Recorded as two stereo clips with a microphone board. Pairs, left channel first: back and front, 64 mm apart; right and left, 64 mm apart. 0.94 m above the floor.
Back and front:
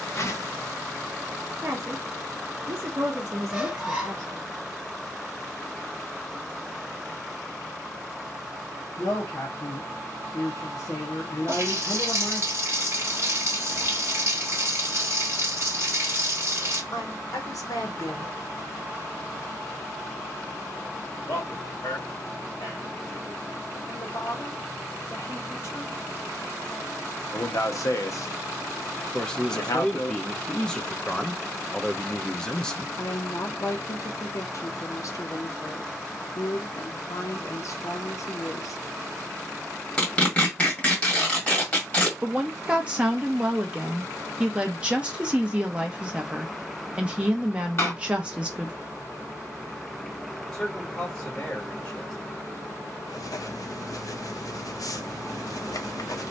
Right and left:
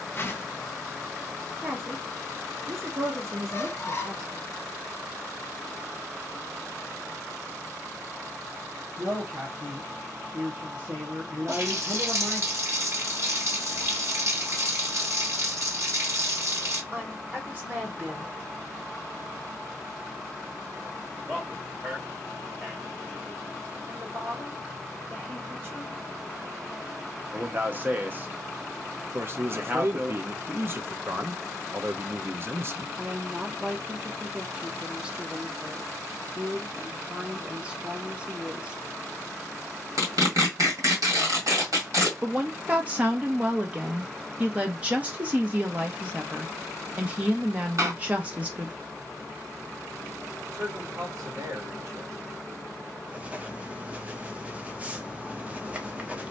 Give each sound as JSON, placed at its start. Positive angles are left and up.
{"t": 0.1, "sound": "a whoosh", "azimuth_deg": -145, "distance_m": 0.6}
{"t": 1.6, "sound": "a woman speaking", "azimuth_deg": 45, "distance_m": 1.0}
{"t": 3.5, "sound": "a squeak", "azimuth_deg": -65, "distance_m": 1.1}
{"t": 9.0, "sound": "a man speaking", "azimuth_deg": 140, "distance_m": 1.1}
{"t": 11.5, "sound": "a running tap", "azimuth_deg": 50, "distance_m": 1.0}
{"t": 16.9, "sound": "a woman speaking", "azimuth_deg": 150, "distance_m": 1.7}
{"t": 21.3, "sound": "a man speaking", "azimuth_deg": 155, "distance_m": 2.0}
{"t": 23.9, "sound": "a woman speaking", "azimuth_deg": 140, "distance_m": 1.8}
{"t": 27.3, "sound": "a man speaking", "azimuth_deg": 150, "distance_m": 0.9}
{"t": 29.1, "sound": "a man speaking", "azimuth_deg": 110, "distance_m": 0.6}
{"t": 33.0, "sound": "a woman speaking", "azimuth_deg": 160, "distance_m": 0.7}
{"t": 40.0, "sound": "tearing paper", "azimuth_deg": 115, "distance_m": 1.7}
{"t": 42.2, "sound": "a woman speaking", "azimuth_deg": 55, "distance_m": 0.6}
{"t": 47.8, "sound": "a door slam", "azimuth_deg": 130, "distance_m": 1.5}
{"t": 50.5, "sound": "a man speaking", "azimuth_deg": 125, "distance_m": 2.0}
{"t": 53.1, "sound": "writing", "azimuth_deg": 155, "distance_m": 0.6}